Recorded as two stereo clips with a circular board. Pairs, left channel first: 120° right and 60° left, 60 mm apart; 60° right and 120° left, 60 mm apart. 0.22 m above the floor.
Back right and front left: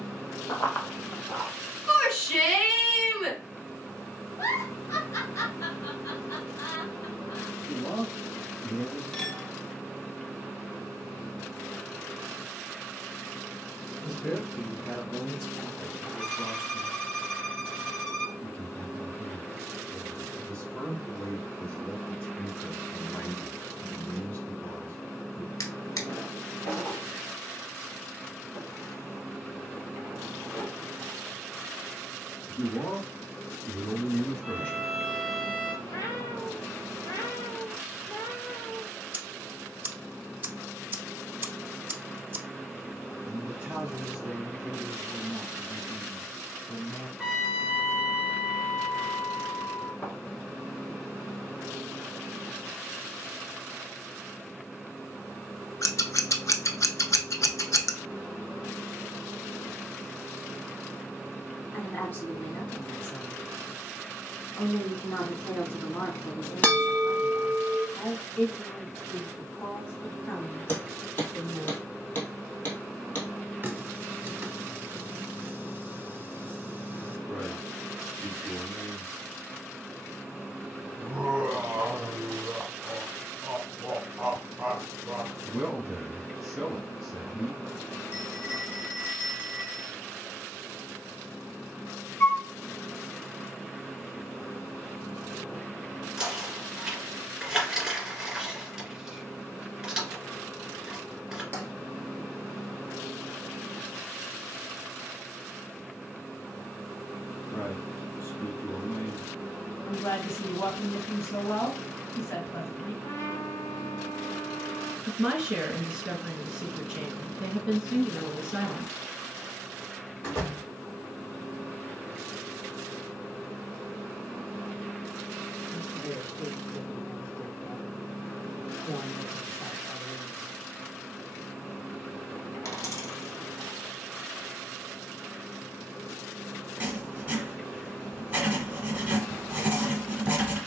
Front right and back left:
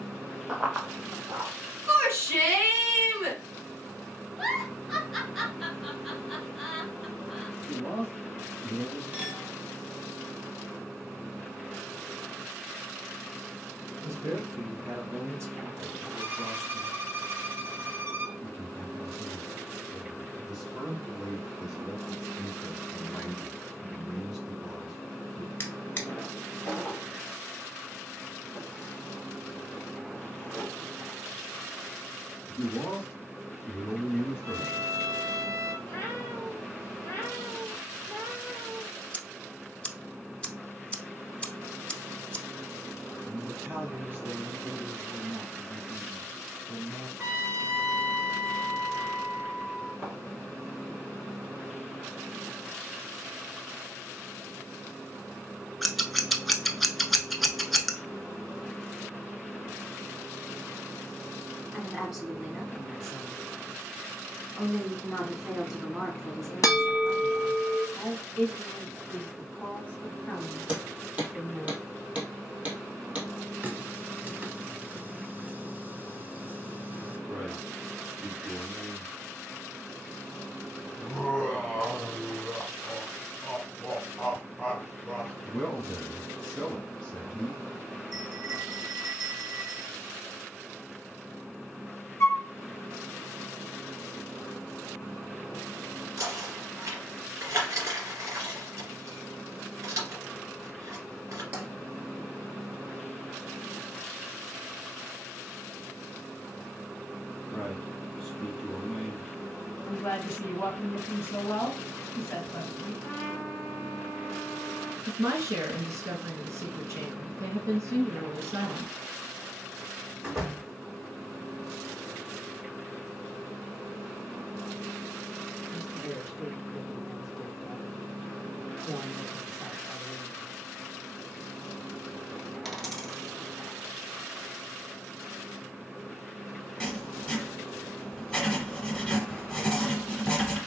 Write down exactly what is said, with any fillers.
For shame! Well, it's good for you to have moments of exhaustion. The spur of the lake has left its imprint on language and names evolved. If you walk, you will only need a friendship. And the Italians, they were not to be easy. They're not. I have absolutely nothing, my son. Only you cannot have failed to remark that his image is as ignorant is the cause of crowning the more. Fred, you join me? Well then, show it, said he. Fred, speak your name. I'm glad to see you up and looking so well, he said pleasantly. Of my share in discovering the secret chamber, they have been singularly silent. Mister Hare stood looking at his dead daughter. John Morton sat by the window.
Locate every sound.
0.5 s running footsteps: 155° right, 1.0 m; by 1.5 s 155° left, 1.3 m
1.9 s a shout: 160° left, 2 m
4.4 s a giggle: 150° right, 1.3 m
7.6 s a man speaking: 90° right, 1.6 m
9.1 s a clink: 165° left, 0.7 m
14.0 s a man speaking: 155° left, 2 m
16.2 s a violin: 170° left, 1.0 m
18.4 s a man speaking: 85° right, 1.3 m
20.4 s a man speaking: 165° right, 2 m
25.6 s a drawer: 115° right, 1.3 m
32.5 s a man speaking: 85° right, 1.4 m
34.4 s a violin: 155° left, 1.8 m
35.8 s a cat meowing: 105° right, 1.1 m
39.1 s ticking: 10° left, 0.6 m
43.2 s a man speaking: 110° left, 1.1 m
47.2 s a trumpet: 135° left, 1.9 m
50.0 s a thud: straight behind, 1.4 m
55.8 s scissors: 150° right, 0.6 m
61.7 s a woman speaking: 155° right, 1.7 m
66.6 s a bell: 65° right, 0.9 m
68.0 s a woman speaking: 105° right, 1.2 m
70.7 s hammering: 175° right, 1.8 m
73.6 s a running tap: 85° left, 0.8 m
77.3 s a man speaking: 165° left, 1.7 m
81.0 s laughter: 35° left, 1.1 m
85.4 s a man speaking: 25° right, 1.5 m
88.1 s a bell: 170° right, 2.5 m
92.2 s a flute: 75° right, 0.5 m
96.2 s knocking: 145° left, 2 m
101.5 s tapping: straight behind, 1.6 m
107.5 s a man speaking: 140° right, 1.7 m
109.8 s a woman speaking: 95° right, 1.7 m
113.0 s a trumpet: 135° right, 1.1 m
115.1 s a woman speaking: 140° left, 2 m
120.2 s a door slam: 160° right, 1.8 m
125.7 s a man speaking: 155° right, 1.3 m
132.7 s a dropped coin: 150° right, 1.2 m
136.8 s writing: 10° left, 1.0 m